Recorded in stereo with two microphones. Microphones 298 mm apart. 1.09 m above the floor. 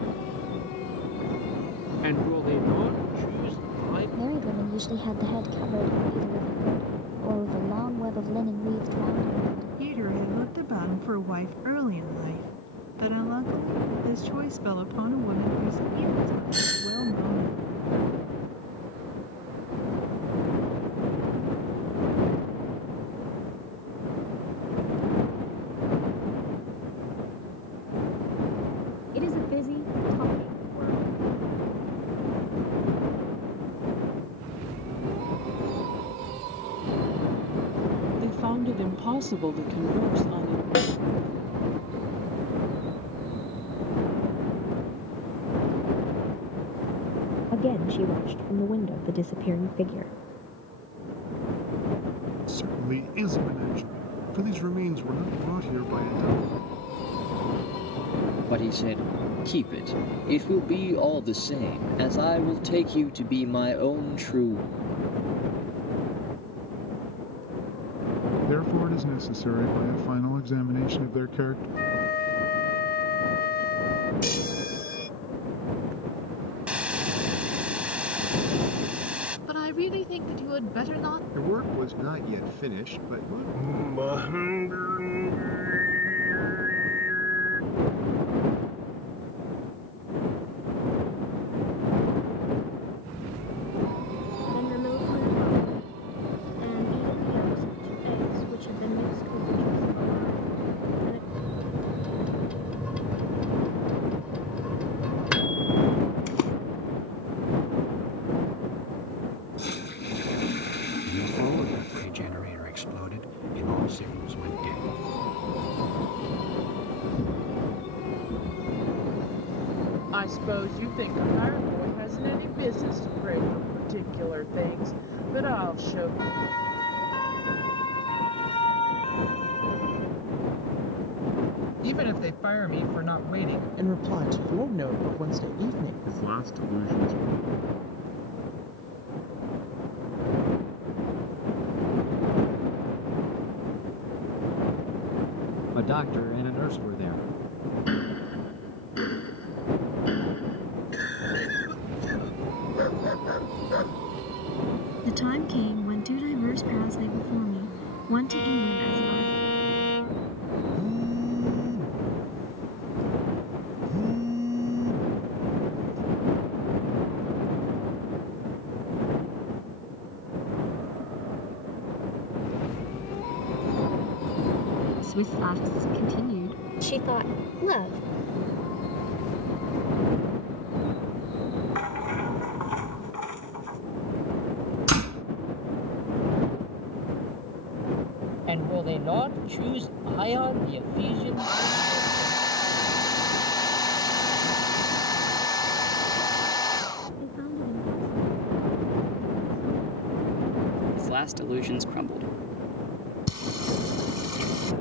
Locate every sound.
2.0 s a man speaking: 80° left; by 4.1 s 55° left (ahead or behind)
4.2 s a woman speaking: 15° right (ahead or behind)
9.8 s a woman speaking: 75° right (ahead or behind)
16.5 s a doorbell: 50° right (ahead or behind)
29.1 s a woman speaking: 60° left (ahead or behind)
38.2 s a woman speaking: 20° right (ahead or behind)
40.8 s a snare drum: 40° left (ahead or behind)
47.5 s a woman speaking: 25° left (ahead or behind)
52.5 s a man speaking: 65° right (ahead or behind)
58.5 s a man speaking: 30° left (ahead or behind)
68.5 s a man speaking: 60° left (ahead or behind)
71.8 s a flute: 30° left (ahead or behind)
74.2 s a chime: 30° left (ahead or behind)
76.7 s a hiss: 5° right (ahead or behind)
79.5 s a woman speaking: 50° left (ahead or behind)
81.3 s a man speaking: 60° right (ahead or behind)
83.5 s singing: 5° right (ahead or behind)
94.5 s a woman speaking: 45° left (ahead or behind)
101.3 s a microwave: 5° right (ahead or behind)
106.3 s a splash: 85° left
109.6 s a toilet flushing: 35° left (ahead or behind)
111.1 s a man speaking: 80° left
117.1 s breathing: 20° left (ahead or behind)
120.1 s a woman speaking: 10° right (ahead or behind)
126.2 s a siren: 15° left (ahead or behind); by 130.1 s 25° left (ahead or behind)
131.8 s a woman speaking: 55° left (ahead or behind)
133.8 s a woman speaking: 15° right (ahead or behind)
136.1 s a man speaking: 50° left (ahead or behind)
145.8 s a man speaking: 65° left (ahead or behind)
147.9 s ticking: 55° left (ahead or behind)
150.9 s a cough: 35° left (ahead or behind)
152.8 s a dog barking: 45° left (ahead or behind)
155.1 s a woman speaking: 45° left (ahead or behind)
158.3 s a violin: 75° left (ahead or behind)
160.7 s a phone buzzing: 10° right (ahead or behind)
175.0 s a woman speaking: 55° left (ahead or behind)
176.8 s a woman speaking: 25° left (ahead or behind)
181.8 s a rattle: 85° left
184.9 s a door slam: 65° right (ahead or behind)
188.5 s a man speaking: 20° right (ahead or behind)
191.4 s a hair dryer: 15° left (ahead or behind)
197.2 s a woman speaking: 45° left (ahead or behind)
201.0 s a man speaking: 30° right (ahead or behind)
203.3 s singing: 60° left (ahead or behind)